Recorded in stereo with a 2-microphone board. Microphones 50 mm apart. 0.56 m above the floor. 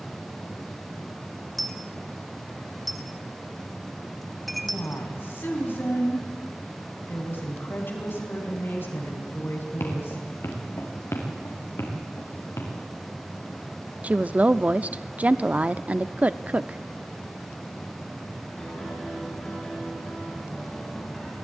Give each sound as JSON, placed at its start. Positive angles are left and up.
{"t": 1.6, "sound": "a dropped coin", "side_deg": 0, "distance_m": 0.7}
{"t": 4.6, "sound": "a woman speaking", "side_deg": 50, "distance_m": 4.0}
{"t": 9.8, "sound": "footsteps", "side_deg": 55, "distance_m": 4.0}
{"t": 14.0, "sound": "a woman speaking", "side_deg": -30, "distance_m": 0.6}
{"t": 18.6, "sound": "a piano", "side_deg": 10, "distance_m": 5.5}